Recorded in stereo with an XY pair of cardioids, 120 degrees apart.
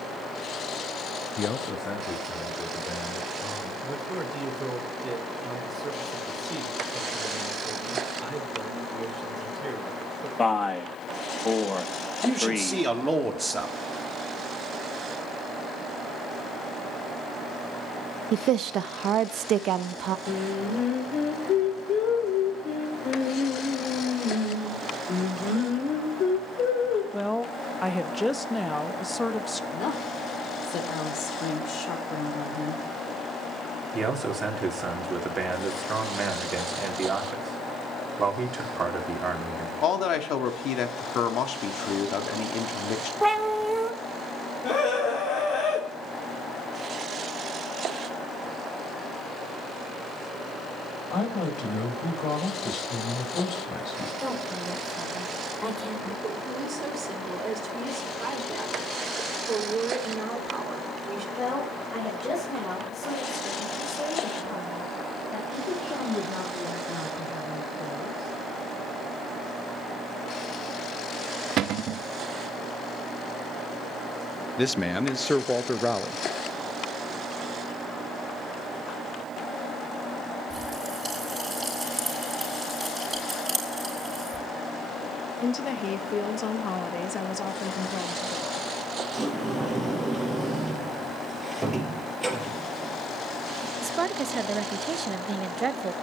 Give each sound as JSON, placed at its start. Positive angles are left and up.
{"t": 1.4, "sound": "a man speaking", "azimuth_deg": 40, "distance_m": 0.6}
{"t": 3.8, "sound": "a man speaking", "azimuth_deg": -25, "distance_m": 3.0}
{"t": 10.4, "sound": "a man speaking", "azimuth_deg": 20, "distance_m": 1.1}
{"t": 12.2, "sound": "a man speaking", "azimuth_deg": -15, "distance_m": 2.0}
{"t": 18.3, "sound": "a woman speaking", "azimuth_deg": -65, "distance_m": 0.6}
{"t": 20.3, "sound": "singing", "azimuth_deg": 60, "distance_m": 3.5}
{"t": 27.1, "sound": "a woman speaking", "azimuth_deg": 5, "distance_m": 0.9}
{"t": 29.7, "sound": "a woman speaking", "azimuth_deg": 55, "distance_m": 2.5}
{"t": 33.9, "sound": "a man speaking", "azimuth_deg": -35, "distance_m": 2.5}
{"t": 39.8, "sound": "a man speaking", "azimuth_deg": 60, "distance_m": 1.6}
{"t": 43.2, "sound": "a cat meowing", "azimuth_deg": -10, "distance_m": 1.2}
{"t": 44.6, "sound": "a scream", "azimuth_deg": 55, "distance_m": 3.5}
{"t": 51.1, "sound": "a woman speaking", "azimuth_deg": 60, "distance_m": 5.0}
{"t": 54.2, "sound": "a woman speaking", "azimuth_deg": 15, "distance_m": 4.0}
{"t": 56.2, "sound": "a woman speaking", "azimuth_deg": -35, "distance_m": 3.5}
{"t": 61.4, "sound": "a woman speaking", "azimuth_deg": 25, "distance_m": 5.0}
{"t": 65.5, "sound": "a woman speaking", "azimuth_deg": 35, "distance_m": 3.5}
{"t": 71.6, "sound": "a cupboard door", "azimuth_deg": -70, "distance_m": 0.7}
{"t": 74.6, "sound": "a man speaking", "azimuth_deg": 5, "distance_m": 0.5}
{"t": 80.5, "sound": "a pop", "azimuth_deg": -15, "distance_m": 6.5}
{"t": 85.4, "sound": "a woman speaking", "azimuth_deg": 45, "distance_m": 1.1}
{"t": 89.1, "sound": "a sliding door", "azimuth_deg": -10, "distance_m": 3.5}
{"t": 93.8, "sound": "a woman speaking", "azimuth_deg": -35, "distance_m": 0.7}